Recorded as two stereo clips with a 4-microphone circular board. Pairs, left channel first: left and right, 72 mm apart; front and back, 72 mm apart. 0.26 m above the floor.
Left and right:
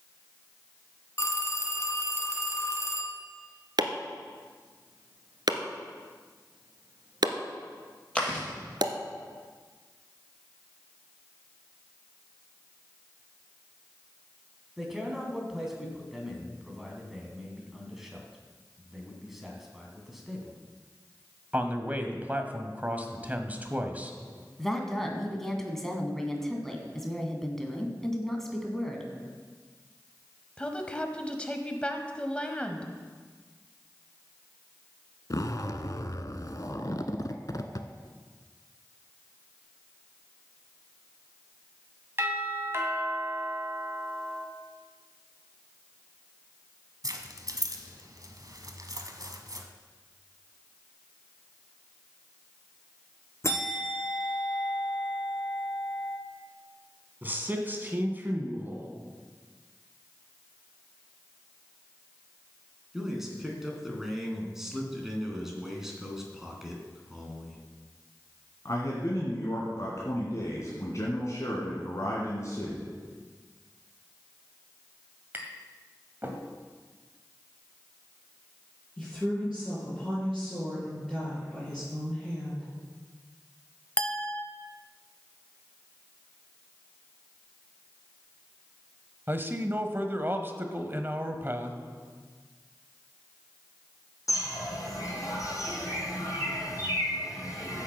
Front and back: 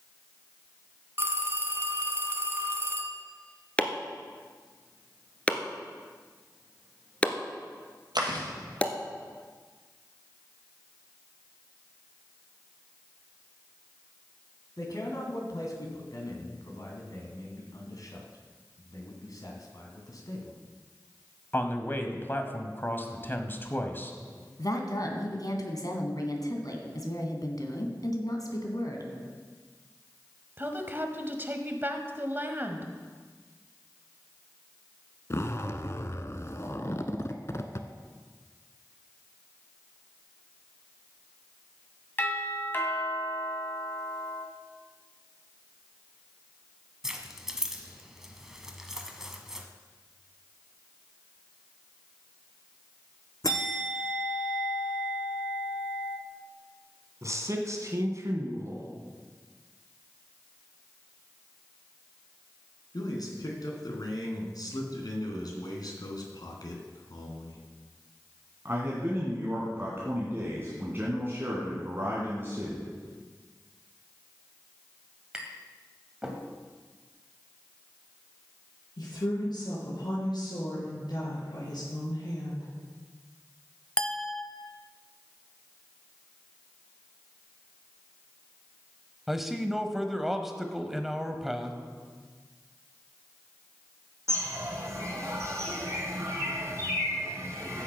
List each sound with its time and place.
1.2 s a phone ringing: 130° left, 1.2 m
3.8 s chopping: 70° right, 1.2 m
8.2 s chewing: 165° left, 4 m
14.8 s a man speaking: 5° right, 2.5 m
21.5 s a man speaking: 35° right, 1.2 m
24.6 s a woman speaking: 5° left, 2 m
30.6 s a woman speaking: 150° left, 1.2 m
35.3 s a zipper: 50° left, 0.7 m
42.2 s a doorbell: 50° right, 2.5 m
47.0 s keys jangling: 95° right, 1.2 m
53.4 s a bell: 35° left, 3 m
57.2 s a man speaking: 150° right, 2.0 m
62.9 s a man speaking: 5° right, 3 m
68.7 s a man speaking: 125° left, 2 m
75.3 s tapping: 110° right, 1.8 m
79.0 s a woman speaking: 10° right, 6 m
84.0 s a clink: 50° left, 0.5 m
89.3 s a man speaking: 95° right, 1.0 m
94.3 s a bird: 130° left, 2.5 m